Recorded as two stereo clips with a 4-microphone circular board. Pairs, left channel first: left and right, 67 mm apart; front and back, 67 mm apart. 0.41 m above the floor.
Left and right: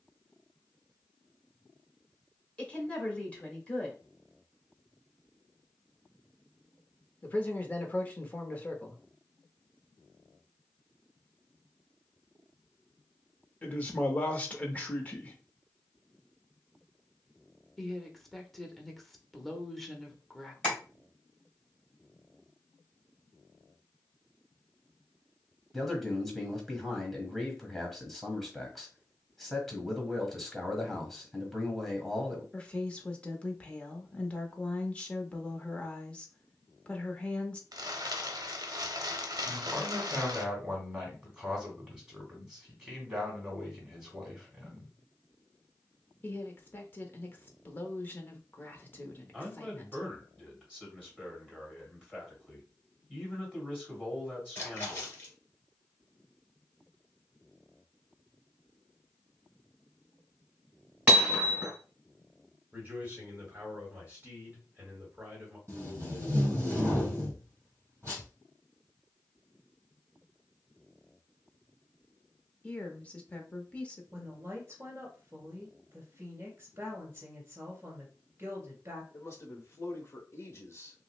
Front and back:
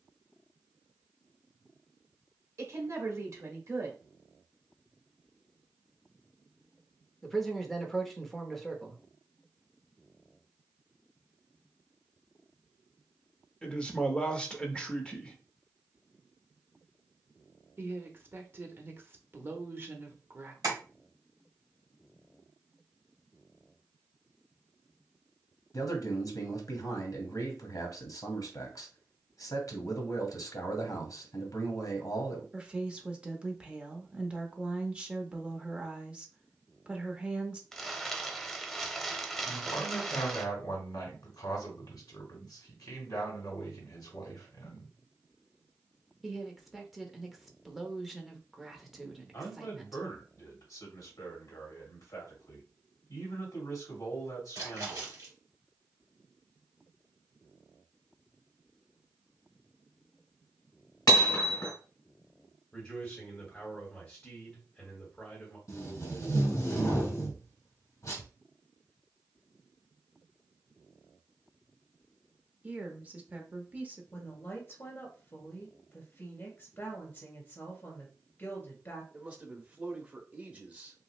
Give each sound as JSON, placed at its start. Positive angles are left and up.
{"t": 2.6, "sound": "a woman speaking", "azimuth_deg": 155, "distance_m": 1.4}
{"t": 7.2, "sound": "a man speaking", "azimuth_deg": 75, "distance_m": 0.8}
{"t": 13.6, "sound": "a man speaking", "azimuth_deg": 55, "distance_m": 0.8}
{"t": 17.8, "sound": "a woman speaking", "azimuth_deg": 175, "distance_m": 0.8}
{"t": 20.6, "sound": "tapping", "azimuth_deg": 160, "distance_m": 1.9}
{"t": 25.7, "sound": "a man speaking", "azimuth_deg": -5, "distance_m": 1.9}
{"t": 32.5, "sound": "a woman speaking", "azimuth_deg": 130, "distance_m": 0.8}
{"t": 37.7, "sound": "crumpling", "azimuth_deg": -85, "distance_m": 0.6}
{"t": 39.5, "sound": "a man speaking", "azimuth_deg": -15, "distance_m": 2.5}
{"t": 46.2, "sound": "a woman speaking", "azimuth_deg": 90, "distance_m": 0.9}
{"t": 49.3, "sound": "a man speaking", "azimuth_deg": -15, "distance_m": 2.5}
{"t": 54.5, "sound": "a splash", "azimuth_deg": 150, "distance_m": 2.5}
{"t": 61.1, "sound": "hammering", "azimuth_deg": -25, "distance_m": 3.0}
{"t": 62.7, "sound": "a man speaking", "azimuth_deg": -60, "distance_m": 1.5}
{"t": 65.7, "sound": "tape being pulled", "azimuth_deg": -40, "distance_m": 2.5}
{"t": 72.6, "sound": "a woman speaking", "azimuth_deg": 140, "distance_m": 0.8}
{"t": 74.1, "sound": "a woman speaking", "azimuth_deg": -50, "distance_m": 2.0}
{"t": 79.1, "sound": "a man speaking", "azimuth_deg": 115, "distance_m": 1.1}